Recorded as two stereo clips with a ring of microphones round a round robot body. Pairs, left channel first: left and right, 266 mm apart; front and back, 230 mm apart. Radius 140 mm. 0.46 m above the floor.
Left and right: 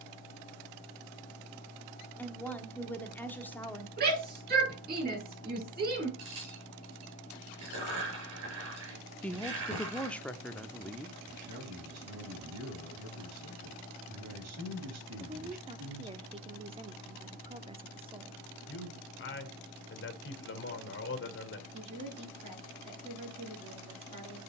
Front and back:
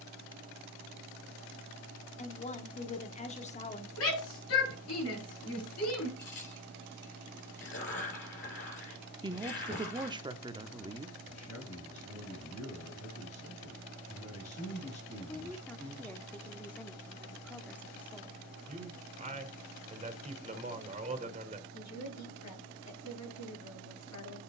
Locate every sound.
2.2 s a woman speaking: 15° left, 1.4 m
4.0 s a shout: 35° right, 6 m
6.2 s a crack: 50° right, 6.5 m
9.2 s a woman speaking: 165° left, 0.7 m
11.3 s a man speaking: 65° right, 4 m
15.2 s a woman speaking: 75° right, 1.0 m
18.7 s a man speaking: 125° left, 2 m
21.7 s a woman speaking: 20° right, 7.5 m